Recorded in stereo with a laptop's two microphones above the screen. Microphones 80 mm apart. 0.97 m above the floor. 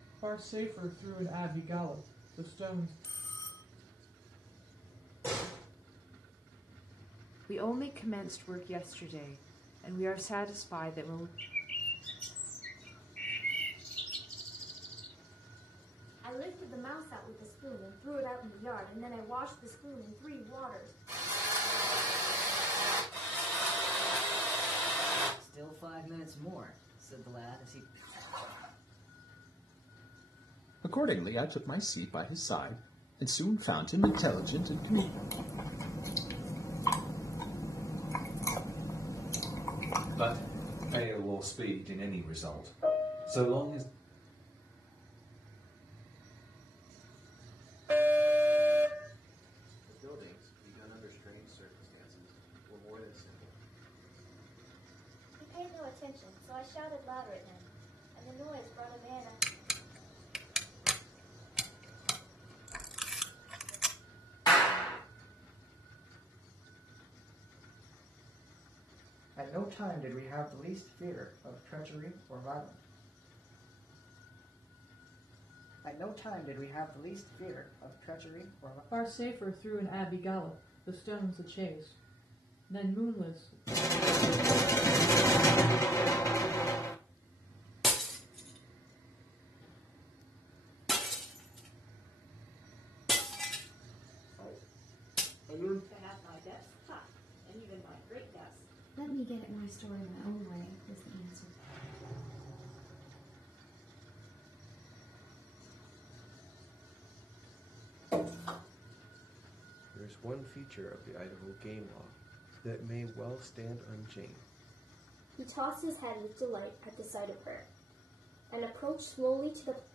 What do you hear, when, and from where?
0.2 s a woman speaking: 80° right, 1.4 m
3.0 s a bell: 30° left (ahead or behind), 0.9 m
5.2 s a door slam: 30° left (ahead or behind), 2 m
7.5 s a woman speaking: 25° left (ahead or behind), 0.9 m
11.4 s a bird: 20° left (ahead or behind), 1.0 m
16.2 s a woman speaking: 5° left (ahead or behind), 6 m
21.1 s sawing: 25° right (ahead or behind), 2 m
23.1 s sawing: 30° left (ahead or behind), 3 m
25.4 s a man speaking: 5° right (ahead or behind), 1.2 m
27.9 s a splash: 50° right (ahead or behind), 1.5 m
30.8 s a man speaking: 50° left (ahead or behind), 0.6 m
34.0 s chewing: 40° left (ahead or behind), 0.5 m
40.2 s a man speaking: 5° right (ahead or behind), 5.5 m
42.8 s a piano: 15° left (ahead or behind), 4.5 m
47.9 s an alarm: 20° right (ahead or behind), 0.7 m
49.9 s a man speaking: 45° right (ahead or behind), 2.5 m
55.4 s a woman speaking: 5° right (ahead or behind), 5.5 m
59.4 s a camera shutter: 5° right (ahead or behind), 0.8 m
64.5 s a clap: 55° left (ahead or behind), 2 m
69.4 s a man speaking: 15° right (ahead or behind), 1.4 m
75.8 s a man speaking: 60° left (ahead or behind), 1.2 m
78.9 s a woman speaking: 50° left (ahead or behind), 1.2 m
83.7 s dishes clattering: 45° left (ahead or behind), 0.7 m
87.8 s breaking glass: 5° left (ahead or behind), 0.8 m
94.4 s a man speaking: 40° left (ahead or behind), 1.9 m
95.9 s a woman speaking: 5° right (ahead or behind), 3.5 m
99.0 s a woman speaking: 40° left (ahead or behind), 1.3 m
101.6 s a whoosh: 15° left (ahead or behind), 1.4 m
108.1 s dripping: 15° left (ahead or behind), 5 m
109.9 s a man speaking: 5° left (ahead or behind), 0.6 m
115.4 s a woman speaking: 40° right (ahead or behind), 3 m